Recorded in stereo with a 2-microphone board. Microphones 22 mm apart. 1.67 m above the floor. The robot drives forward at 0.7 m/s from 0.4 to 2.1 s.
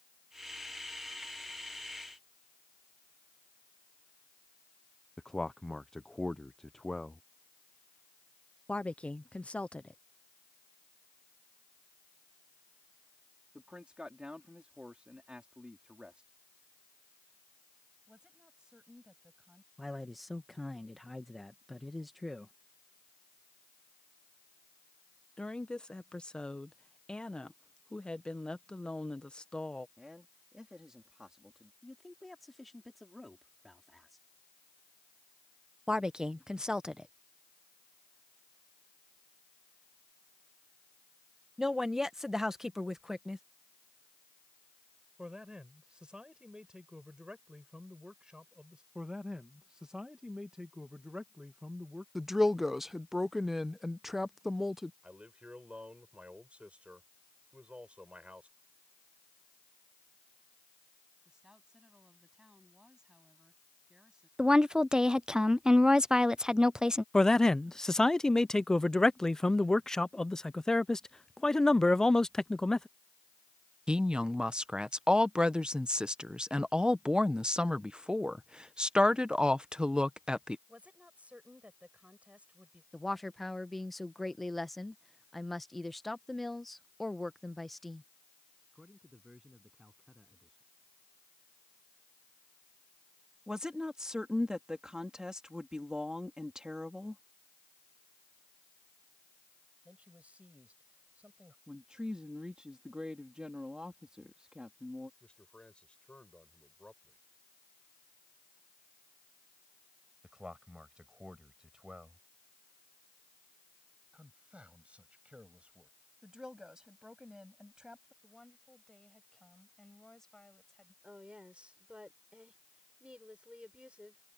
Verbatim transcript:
The clock marked a quarter to twelve. Barbicane consulted it. The prince got down from his horse and asked leave to rest. Was it not certain that the con- Twilight is so kind it hides that, but it is true. During this episode, Anna, who had been left alone in the stall... And if it is impossible to... You think we have sufficient bits of rope? Ralph asked. Barbicane consulted it. No one yet, said the housekeeper with quickness. For that end, society may take over directly from the workshop of the... For that end, society may take over directly from the work... The Drilgos had broken in and trapped the multitude. I live here alone with my old sister, who is also my house. The stout citadel of the town was, however, garrisoned. The wonderful day had come, and Roy's violets had no place in... For that end, society may take over directly from the workshop of the psychotherapist quite a number of almost technical methods. Eighteen young muskrats, all brothers and sisters, and all born the summer before, started off to look at the... Was it not certain that the contest would be... The water power being so greatly lessened, I must either stop the mills or work them by steam. According to the version of the Calcutta edition. Was it not certain that the contest would be long and terrible? Then she was seized. Something... When treason reaches the grade of general officers, Captain Moore... Mister Francis turned on him abruptly. The clock marked a quarter to twelve. Confound such careless work. The Drilgos had broken in and trapped... The wonderful day had come, and Roy's violets had... Oh yes, but, eh, needlessly abusive.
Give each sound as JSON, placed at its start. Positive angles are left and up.
{"t": 5.2, "sound": "a man speaking", "side_deg": 15}
{"t": 8.7, "sound": "a woman speaking", "side_deg": 65}
{"t": 13.6, "sound": "a man speaking", "side_deg": -50}
{"t": 18.1, "sound": "a woman speaking", "side_deg": -40}
{"t": 19.8, "sound": "a man speaking", "side_deg": -5}
{"t": 25.4, "sound": "a woman speaking", "side_deg": 40}
{"t": 30.0, "sound": "a man speaking", "side_deg": -30}
{"t": 31.8, "sound": "a man speaking", "side_deg": 0}
{"t": 35.9, "sound": "a woman speaking", "side_deg": -35}
{"t": 41.6, "sound": "a woman speaking", "side_deg": -20}
{"t": 45.2, "sound": "a man speaking", "side_deg": -40}
{"t": 49.0, "sound": "a man speaking", "side_deg": -40}
{"t": 52.1, "sound": "a woman speaking", "side_deg": -15}
{"t": 55.0, "sound": "a man speaking", "side_deg": -65}
{"t": 61.2, "sound": "a woman speaking", "side_deg": -35}
{"t": 64.4, "sound": "a woman speaking", "side_deg": -35}
{"t": 67.1, "sound": "a man speaking", "side_deg": 20}
{"t": 73.9, "sound": "a woman speaking", "side_deg": -40}
{"t": 80.7, "sound": "a woman speaking", "side_deg": -80}
{"t": 82.9, "sound": "a woman speaking", "side_deg": 5}
{"t": 88.7, "sound": "a man speaking", "side_deg": -20}
{"t": 93.5, "sound": "a woman speaking", "side_deg": -30}
{"t": 99.8, "sound": "a man speaking", "side_deg": -85}
{"t": 101.7, "sound": "a woman speaking", "side_deg": -40}
{"t": 105.2, "sound": "a man speaking", "side_deg": 45}
{"t": 110.2, "sound": "a man speaking", "side_deg": -40}
{"t": 114.1, "sound": "a man speaking", "side_deg": -65}
{"t": 116.2, "sound": "a woman speaking", "side_deg": -35}
{"t": 118.2, "sound": "a woman speaking", "side_deg": 20}
{"t": 121.0, "sound": "a woman speaking", "side_deg": -55}